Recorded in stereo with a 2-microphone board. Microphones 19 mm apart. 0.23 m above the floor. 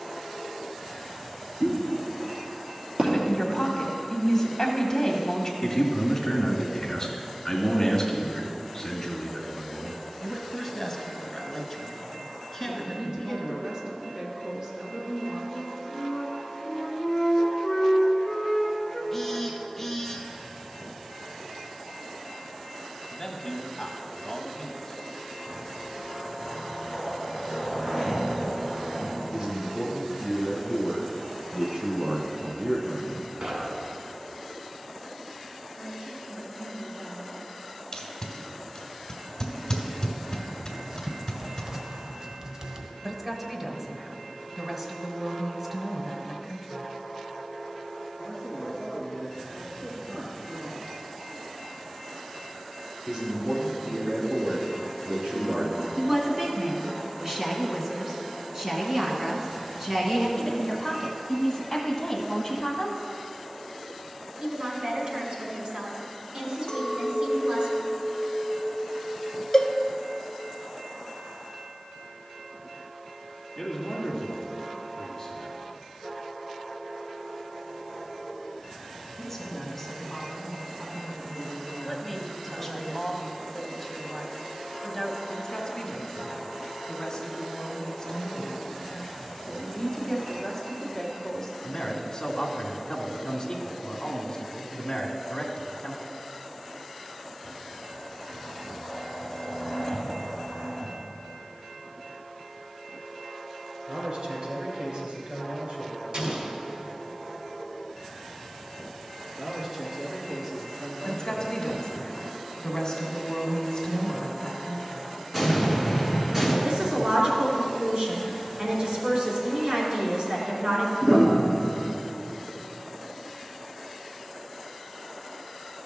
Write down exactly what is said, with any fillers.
Put it in your pocket. You use it every day, won't you? If you promised her not to ask, I won't ask either, said Julie defiantly. You were the first to ask me whether I liked you or not. You can't Then refuse me take the anyway. rest of the bedclothes however you want. Then came the pile with all the paintings. It's important for you to let her that you are dear to me. I keep my family down. But it's got to be done somehow. The rest of the world needs to know about my country. Marshall, I tell you that it's just not wrong. It's important for you to let her that you are. He was a big man with shaggy whiskers, shaggy eyebrows, shaggy hair. Keep it in your pocket. You use it every day, won't you, Papa? He was on better terms with himself, and his weakness seemed less. It is wonderful, Brady said. It's so nice of Papa not having to move around. Let me tell you all before they get to your wife. No doubt, but it's got to be done somehow. The rest of the world needs to know about my country. Well, you need to get the rest of the bedclothes. The merit so often held becomes equal or almost equal to the merit correctly counted. Roberts checks every case as they come down the ship. Roberts checks every case as they come down. But it's got to be done somehow. The rest of the world needs to know about my country. This is a logical conclusion, and it disperses any ideas that hypnotic.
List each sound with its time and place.
1.6 s a pop: 65° right (ahead or behind), 2.5 m
3.0 s a woman speaking: 25° left (ahead or behind), 1.0 m
5.6 s a man speaking: 20° left (ahead or behind), 2 m
10.2 s a man speaking: 5° left (ahead or behind), 1.4 m
12.7 s a woman speaking: 45° right (ahead or behind), 2.5 m
15.5 s a flute: 5° left (ahead or behind), 1.7 m
19.1 s a phone buzzing: 10° left (ahead or behind), 1.0 m
23.1 s a man speaking: 25° left (ahead or behind), 1.1 m
25.5 s a whoosh: 60° right (ahead or behind), 3.5 m
29.3 s a man speaking: 40° right (ahead or behind), 2 m
33.4 s knocking: 55° right (ahead or behind), 1.7 m
35.7 s a woman speaking: 40° right (ahead or behind), 1.8 m
37.9 s tape being pulled: 35° left (ahead or behind), 1.6 m
40.7 s writing: 35° right (ahead or behind), 1.0 m
43.0 s a woman speaking: 20° right (ahead or behind), 1.0 m
48.2 s a man speaking: 5° right (ahead or behind), 1.8 m
53.1 s a man speaking: 60° right (ahead or behind), 2.5 m
56.0 s a woman speaking: 30° right (ahead or behind), 1.9 m
60.4 s a woman speaking: 10° left (ahead or behind), 1.3 m
64.4 s a woman speaking: 55° right (ahead or behind), 2 m
66.7 s a clink: 35° left (ahead or behind), 1.0 m
69.5 s a cowbell: 20° left (ahead or behind), 0.5 m
73.6 s a man speaking: centre (ahead or behind), 1.7 m
79.2 s a woman speaking: 5° left (ahead or behind), 2.5 m
81.8 s a woman speaking: centre (ahead or behind), 1.0 m
85.3 s a woman speaking: 30° left (ahead or behind), 1.6 m
89.5 s a woman speaking: 25° left (ahead or behind), 1.3 m
91.6 s a man speaking: 30° left (ahead or behind), 1.7 m
97.4 s a whoosh: 25° left (ahead or behind), 1.4 m
103.9 s a man speaking: 65° right (ahead or behind), 2.5 m
106.1 s an explosion: 55° right (ahead or behind), 1.3 m
109.4 s a man speaking: 20° right (ahead or behind), 2.5 m
111.0 s a woman speaking: 35° left (ahead or behind), 1.4 m
115.3 s an explosion: 15° right (ahead or behind), 2.5 m
116.6 s a woman speaking: 60° right (ahead or behind), 3 m
121.0 s a piano: 25° right (ahead or behind), 1.9 m